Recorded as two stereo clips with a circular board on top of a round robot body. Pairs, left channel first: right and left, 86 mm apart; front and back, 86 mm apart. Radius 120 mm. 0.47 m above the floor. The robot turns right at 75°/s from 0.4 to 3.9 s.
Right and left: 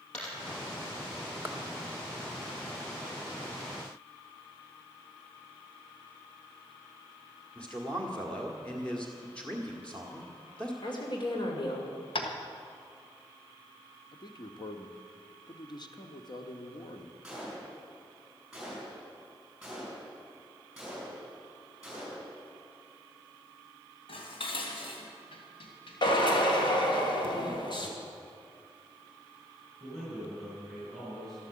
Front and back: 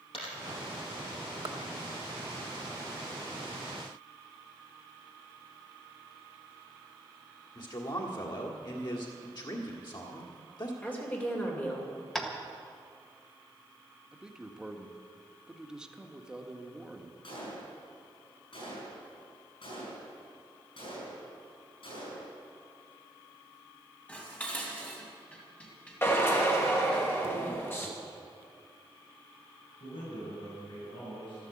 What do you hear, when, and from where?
0.1 s a dropped coin: 10° right, 4.5 m
1.4 s a clap: 155° left, 1.6 m; by 1.6 s 165° left, 1.6 m
7.5 s a man speaking: 15° right, 1.8 m
10.8 s a woman speaking: 70° right, 2.5 m
12.2 s tapping: 85° right, 1.7 m
14.1 s a man speaking: 100° right, 1.5 m
17.2 s a gunshot: 5° left, 6.5 m
24.1 s dishes clattering: 75° right, 2.5 m
26.0 s a drill: 60° right, 2.5 m
29.8 s a man speaking: 5° right, 6 m